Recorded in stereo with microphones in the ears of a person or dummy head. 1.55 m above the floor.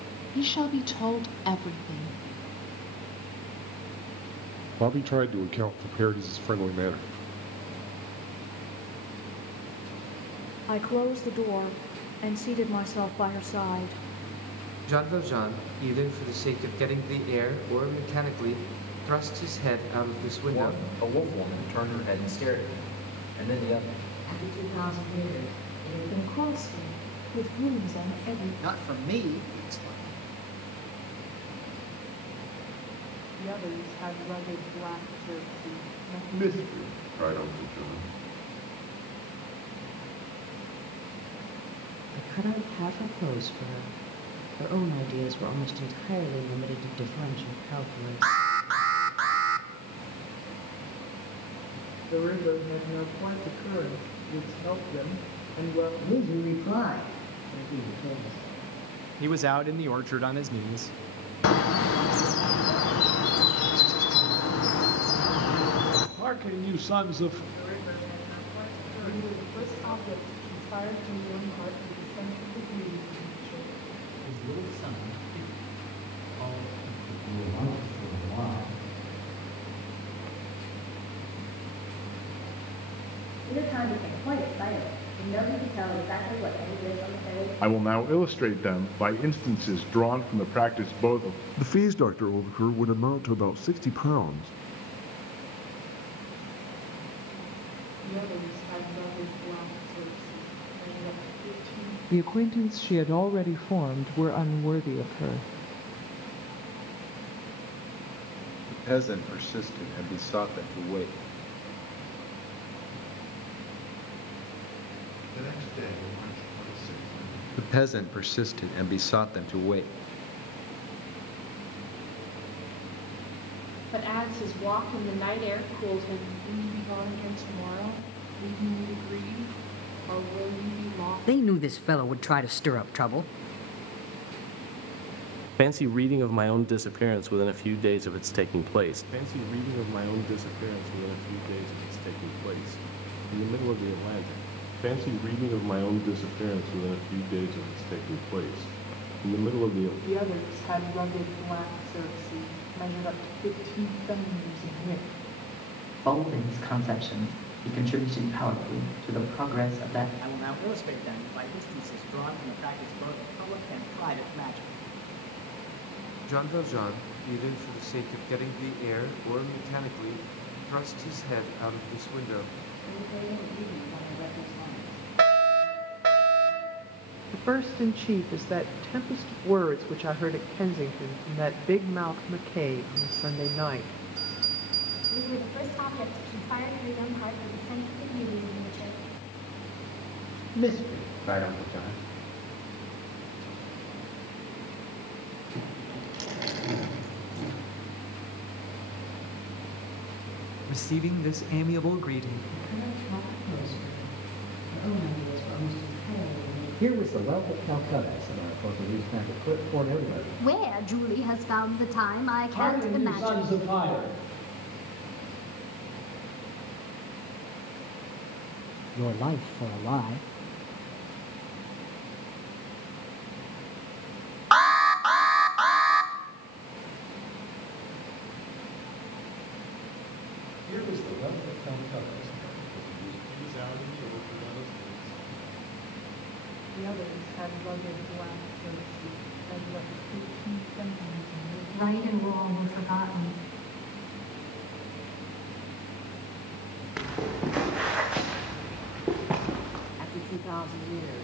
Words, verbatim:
He shall be told everything. Bobby tried to account for Paradis' friendly manner. I closed the door and seated myself by her side. Jean Valjean, either for the sake of getting the air or mechanically, thrust his head out of this window. One, a wolf woman turned her head and stared at him, and then the other. After two thousand years, it had been crossed with rooms on every... Not for me, he exclaimed. The others had rugged black jerseys. Mystery, cried Uncle John. I cut out half her clothes for her. Her own ideas were almost entirely limited to differential calculus. The river had now quite a current, which helped them, and well... Easy reply. He was out in the orchard on his knees. Hearken, you sons of... The river had now quite a current. Really, the first object which inspired her young heart with a sense of the beauties of nature. His little son, Piggy, called he could do a lot for a while. These are times that get quite exciting. You know who can tell exactly what Eddie gives on the page. I will now illustrate them by instances drawn from the practice both of... The fees, Doctor Overker, would amount to about sixty pounds. The others had rugged black jerseys, measured up to fifteen. The acquaintance she had already formed were unworthy of her. The peasant persisted and besought them to wait. The next day, March twenty-sixth. The peasant persisted and besought them to wait. But as his walk in the night air cooled him, will you be gone again tomorrow, leaving me to grieve, or will you be lost? They knew this fellow would try to stir up trouble. Fancy reading of my own disappearance within a few days of its taking place. Fancy reading of my own disappearance within a few days of its taking place. In the middle of the Atlantic. Fancy reading of my own disappearance within a few days of its taking place. In the middle of the... The others had rugged black jerseys, measured up to fifteen centimeters in width. Both in his conceptions, he contributed powerfully to the progress of that... I will now illustrate them by instances drawn from the practice both of public and private magic. Jean Valjean, either for the sake of getting the air or mechanically, thrust his head out of this window. It was late in the evening when I read these lines. The first in chief is that tempest of words which I heard at Kensington from that big-mouthed Mackay on the Sunday night. These were the first objects which inspired her young heart with a sense of the beauties of nature. Mystery, cried Uncle John. Receiving this amiable greeting, I cut out half her clothes for her. Her own ideas were almost entirely limited. Here was the wealth of Calcutta, said our Portuguese pamphlet, put toward everybody. Where Julie has found the time, I can't Pardon imagine. You sons of fire. Your life for a lie. Here was the wealth of Calcutta, said our Portuguese. He was out in the orchard on his knees. The others had rugged black jerseys, measured up to fifteen centimeters in width. Right and wrong were forgotten. After two thousand years,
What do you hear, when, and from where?
0.3 s a woman speaking: 25° left (ahead or behind), 1.0 m
4.8 s a man speaking: 30° right (ahead or behind), 0.7 m
10.7 s a woman speaking: 30° left (ahead or behind), 1.0 m
14.9 s a man speaking: 80° right, 2 m
20.5 s a man speaking: 55° left (ahead or behind), 5 m
24.3 s a woman speaking: 35° left (ahead or behind), 7.5 m
26.1 s a woman speaking: 50° left (ahead or behind), 4 m
28.6 s a man speaking: 80° right, 2 m
33.4 s a woman speaking: 5° right (ahead or behind), 2 m
36.3 s a man speaking: 55° right (ahead or behind), 4 m
42.1 s a woman speaking: 45° right (ahead or behind), 1.8 m
48.2 s an alarm: 60° right (ahead or behind), 1.3 m
52.1 s a woman speaking: 50° left (ahead or behind), 2.5 m
56.0 s a man speaking: 60° left (ahead or behind), 3.5 m
59.2 s a man speaking: 70° right (ahead or behind), 0.7 m
61.4 s a bird: 70° left (ahead or behind), 0.8 m
66.2 s a man speaking: 55° right (ahead or behind), 1.4 m
67.5 s a woman speaking: 75° left (ahead or behind), 5.5 m
69.0 s a woman speaking: 20° left (ahead or behind), 5.5 m
74.2 s a man speaking: 40° right (ahead or behind), 4.5 m
77.2 s a man speaking: 30° left (ahead or behind), 8 m
83.5 s a woman speaking: 15° left (ahead or behind), 4.5 m
87.6 s a man speaking: 10° left (ahead or behind), 1.0 m
91.6 s a man speaking: 55° left (ahead or behind), 0.6 m
98.0 s a woman speaking: 35° right (ahead or behind), 9 m
102.1 s a woman speaking: 20° left (ahead or behind), 0.5 m
108.7 s a man speaking: 15° left (ahead or behind), 1.7 m
115.3 s a man speaking: 45° left (ahead or behind), 8 m
117.6 s a man speaking: 70° left (ahead or behind), 0.8 m
123.9 s a woman speaking: 25° left (ahead or behind), 3.5 m
126.4 s a woman speaking: 50° right (ahead or behind), 3 m
131.3 s a man speaking: 55° left (ahead or behind), 0.6 m
135.6 s a man speaking: 50° right (ahead or behind), 0.6 m
139.1 s a man speaking: 60° right (ahead or behind), 0.9 m
144.8 s a man speaking: 5° right (ahead or behind), 1.4 m
150.1 s a woman speaking: 15° left (ahead or behind), 4 m
156.1 s a man speaking: centre (ahead or behind), 5 m
160.2 s a man speaking: 85° right, 3 m
166.3 s a man speaking: 80° left, 1.3 m
172.9 s a woman speaking: 40° left (ahead or behind), 3.5 m
175.2 s a fire alarm: 70° right (ahead or behind), 8 m
177.3 s a woman speaking: 10° right (ahead or behind), 1.2 m
183.0 s a bell: 75° right (ahead or behind), 7.5 m
185.1 s a woman speaking: 25° left (ahead or behind), 6 m
190.6 s a man speaking: 20° left (ahead or behind), 3.5 m
195.6 s dripping: 20° right (ahead or behind), 7 m
200.7 s a man speaking: 80° left, 1.3 m
202.5 s a woman speaking: 45° left (ahead or behind), 9 m
206.8 s a man speaking: 35° right (ahead or behind), 2.5 m
210.4 s a woman speaking: 75° left (ahead or behind), 1.5 m
212.6 s a man speaking: 5° left (ahead or behind), 10 m
218.9 s a man speaking: 20° left (ahead or behind), 0.7 m
224.5 s an alarm: centre (ahead or behind), 2 m
230.7 s a man speaking: 25° right (ahead or behind), 7 m
233.3 s a man speaking: 35° right (ahead or behind), 6.5 m
236.7 s a woman speaking: centre (ahead or behind), 2.5 m
241.7 s a woman speaking: 70° left (ahead or behind), 5.5 m
247.0 s footsteps: 5° right (ahead or behind), 3.5 m; by 249.8 s 10° right (ahead or behind), 5 m
250.0 s a woman speaking: 10° left (ahead or behind), 3.5 m